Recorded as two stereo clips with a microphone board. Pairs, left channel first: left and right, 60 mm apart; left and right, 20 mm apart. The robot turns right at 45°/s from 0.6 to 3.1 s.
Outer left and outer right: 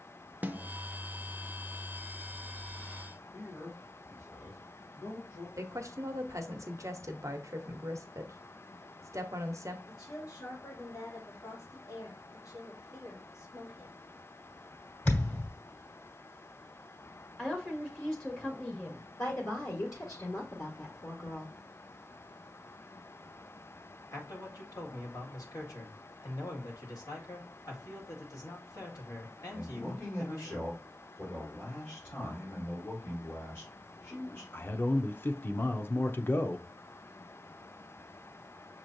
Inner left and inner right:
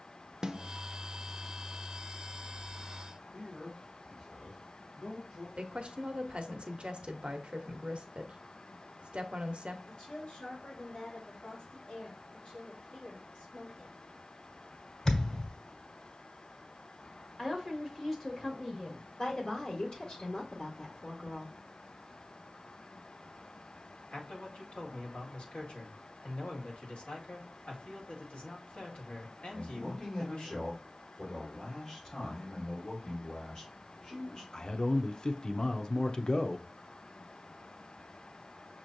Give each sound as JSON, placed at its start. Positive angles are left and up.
{"t": 0.4, "sound": "a snare drum", "side_deg": -30, "distance_m": 0.5}
{"t": 3.3, "sound": "a man speaking", "side_deg": 50, "distance_m": 1.7}
{"t": 5.6, "sound": "a woman speaking", "side_deg": -60, "distance_m": 0.8}
{"t": 9.9, "sound": "a woman speaking", "side_deg": 70, "distance_m": 2.5}
{"t": 15.1, "sound": "a thud", "side_deg": 40, "distance_m": 1.7}
{"t": 17.4, "sound": "a woman speaking", "side_deg": 15, "distance_m": 1.9}
{"t": 19.2, "sound": "a woman speaking", "side_deg": 65, "distance_m": 1.5}
{"t": 24.1, "sound": "a man speaking", "side_deg": 80, "distance_m": 1.8}
{"t": 29.5, "sound": "a man speaking", "side_deg": 35, "distance_m": 3.0}
{"t": 34.5, "sound": "a man speaking", "side_deg": 40, "distance_m": 0.6}